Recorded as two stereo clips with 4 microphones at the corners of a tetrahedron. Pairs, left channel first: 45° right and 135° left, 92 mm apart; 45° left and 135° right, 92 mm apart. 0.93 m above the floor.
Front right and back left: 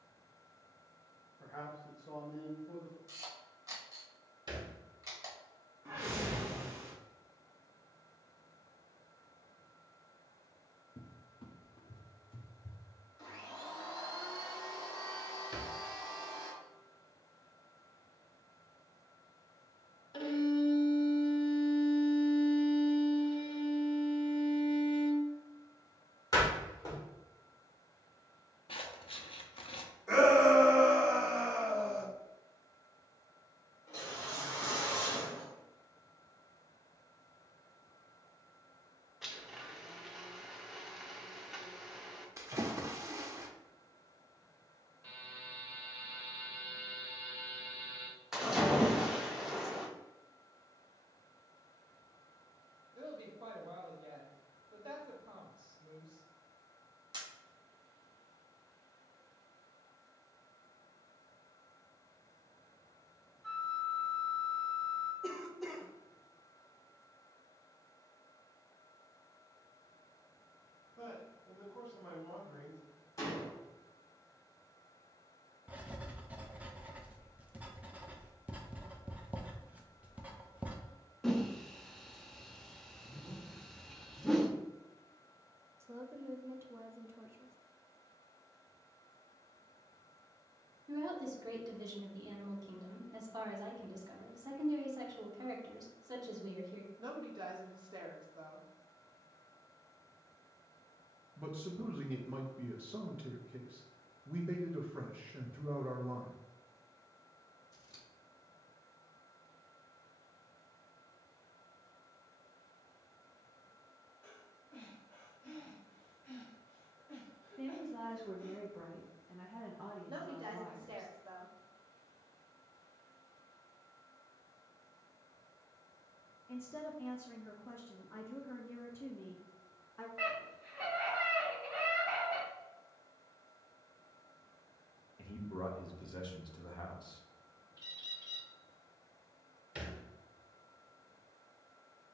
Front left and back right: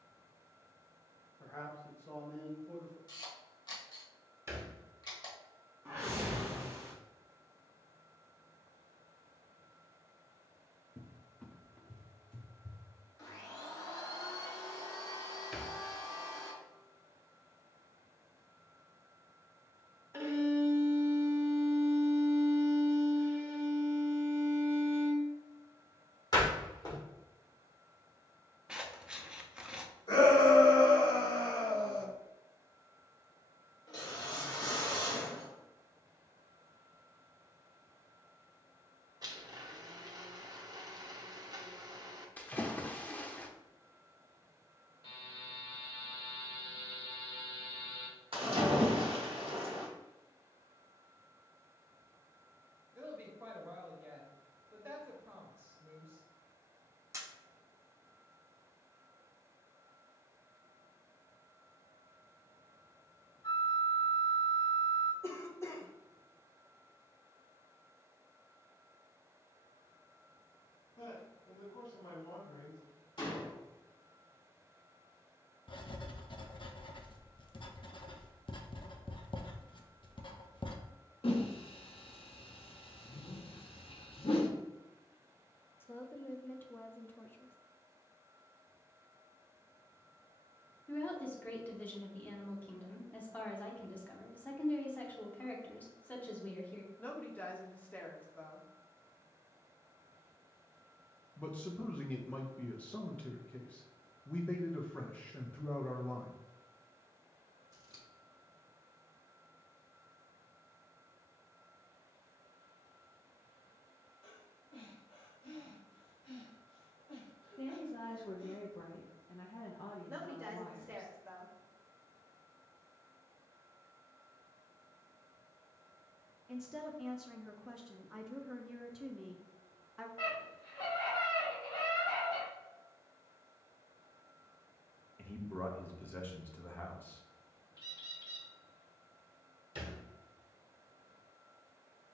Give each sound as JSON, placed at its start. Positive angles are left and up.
{"t": 1.4, "sound": "a man speaking", "azimuth_deg": 10, "distance_m": 1.2}
{"t": 3.1, "sound": "a camera shutter", "azimuth_deg": 85, "distance_m": 1.3}
{"t": 4.5, "sound": "a thud", "azimuth_deg": 165, "distance_m": 1.0}
{"t": 5.8, "sound": "a whoosh", "azimuth_deg": 180, "distance_m": 1.1}
{"t": 11.0, "sound": "a cupboard door", "azimuth_deg": -35, "distance_m": 0.5}
{"t": 13.2, "sound": "a blender", "azimuth_deg": 0, "distance_m": 1.7}
{"t": 15.5, "sound": "a thud", "azimuth_deg": 140, "distance_m": 0.5}
{"t": 20.1, "sound": "a violin", "azimuth_deg": -75, "distance_m": 0.7}
{"t": 26.3, "sound": "a door slam", "azimuth_deg": 0, "distance_m": 2.0}
{"t": 28.7, "sound": "scissors", "azimuth_deg": -55, "distance_m": 0.5}
{"t": 30.1, "sound": "a shout", "azimuth_deg": 40, "distance_m": 2.0}
{"t": 33.9, "sound": "a whoosh", "azimuth_deg": 10, "distance_m": 1.7}
{"t": 39.2, "sound": "a blender", "azimuth_deg": -140, "distance_m": 0.7}
{"t": 42.4, "sound": "a splash", "azimuth_deg": 105, "distance_m": 0.6}
{"t": 45.0, "sound": "a buzzer", "azimuth_deg": 25, "distance_m": 2.0}
{"t": 48.3, "sound": "a splash", "azimuth_deg": -140, "distance_m": 1.2}
{"t": 53.0, "sound": "a woman speaking", "azimuth_deg": 160, "distance_m": 1.4}
{"t": 57.1, "sound": "a camera shutter", "azimuth_deg": 165, "distance_m": 0.8}
{"t": 63.4, "sound": "a flute", "azimuth_deg": 40, "distance_m": 1.2}
{"t": 65.2, "sound": "a cough", "azimuth_deg": 45, "distance_m": 0.9}
{"t": 71.0, "sound": "a man speaking", "azimuth_deg": 15, "distance_m": 1.8}
{"t": 73.2, "sound": "a door slam", "azimuth_deg": 10, "distance_m": 1.8}
{"t": 75.7, "sound": "writing", "azimuth_deg": 65, "distance_m": 0.6}
{"t": 81.2, "sound": "a whoosh", "azimuth_deg": 40, "distance_m": 0.6}
{"t": 85.8, "sound": "a woman speaking", "azimuth_deg": 100, "distance_m": 0.6}
{"t": 90.9, "sound": "a woman speaking", "azimuth_deg": 110, "distance_m": 1.1}
{"t": 97.0, "sound": "a woman speaking", "azimuth_deg": 115, "distance_m": 0.9}
{"t": 101.4, "sound": "a man speaking", "azimuth_deg": 100, "distance_m": 0.6}
{"t": 107.7, "sound": "scissors", "azimuth_deg": -90, "distance_m": 0.9}
{"t": 114.2, "sound": "breathing", "azimuth_deg": 25, "distance_m": 1.3}
{"t": 117.6, "sound": "a woman speaking", "azimuth_deg": 45, "distance_m": 0.7}
{"t": 120.1, "sound": "a woman speaking", "azimuth_deg": 160, "distance_m": 1.3}
{"t": 126.5, "sound": "a woman speaking", "azimuth_deg": -55, "distance_m": 0.5}
{"t": 130.2, "sound": "a scream", "azimuth_deg": 50, "distance_m": 1.8}
{"t": 135.2, "sound": "a man speaking", "azimuth_deg": -25, "distance_m": 0.9}
{"t": 137.8, "sound": "a bird", "azimuth_deg": 180, "distance_m": 1.2}
{"t": 139.8, "sound": "a thud", "azimuth_deg": -150, "distance_m": 1.3}